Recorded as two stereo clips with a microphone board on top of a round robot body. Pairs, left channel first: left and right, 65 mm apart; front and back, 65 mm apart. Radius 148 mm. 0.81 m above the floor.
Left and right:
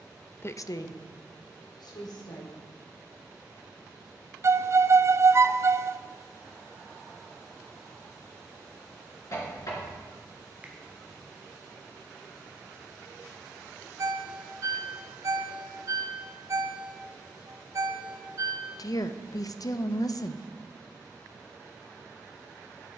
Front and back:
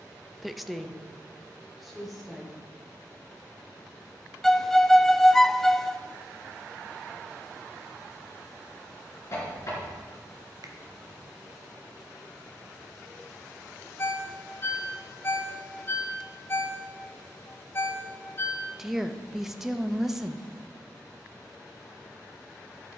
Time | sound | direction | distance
0.4 | a woman speaking | 90° left | 0.5 m
4.4 | a violin | 85° right | 0.5 m
9.3 | a squeak | 50° left | 3 m
10.6 | a finger snap | 165° right | 1.3 m
14.0 | a ringtone | 55° right | 1.0 m
18.8 | a woman speaking | 95° left | 0.7 m